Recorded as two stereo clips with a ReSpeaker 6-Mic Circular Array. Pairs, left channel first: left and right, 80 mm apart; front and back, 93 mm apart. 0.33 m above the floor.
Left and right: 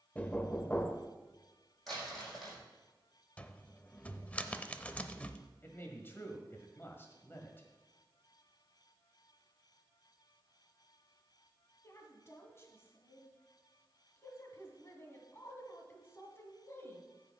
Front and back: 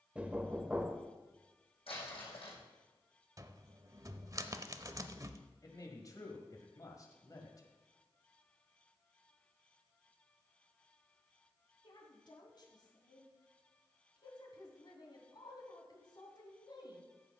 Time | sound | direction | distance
0.1 | knocking | 130° left | 0.5 m
1.9 | crumpling | straight ahead | 5.5 m
3.4 | a cupboard door | 155° left | 0.6 m
5.6 | a man speaking | 35° left | 1.8 m
11.8 | a woman speaking | 35° left | 2.5 m